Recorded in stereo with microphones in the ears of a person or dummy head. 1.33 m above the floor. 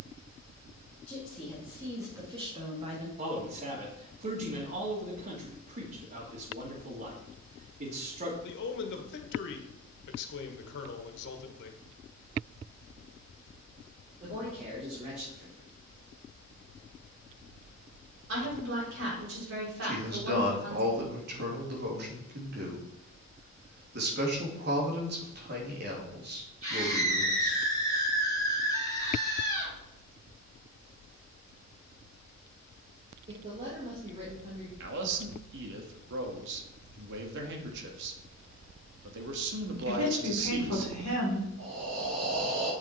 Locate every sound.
1.1 s a woman speaking: 5° left (ahead or behind), 2 m; by 3.1 s 40° right (ahead or behind), 2.5 m
3.2 s a man speaking: 50° right (ahead or behind), 2 m
8.4 s a man speaking: 65° left (ahead or behind), 1.7 m
14.2 s a man speaking: 35° right (ahead or behind), 3.5 m
18.3 s a woman speaking: 75° right (ahead or behind), 4.5 m
19.8 s a man speaking: 55° right (ahead or behind), 3 m
26.6 s a scream: 40° right (ahead or behind), 5.5 m
33.3 s a woman speaking: 30° right (ahead or behind), 2 m
34.8 s a man speaking: 70° right (ahead or behind), 1.8 m
39.9 s a woman speaking: 80° right, 4 m
41.6 s breathing: 75° right (ahead or behind), 5 m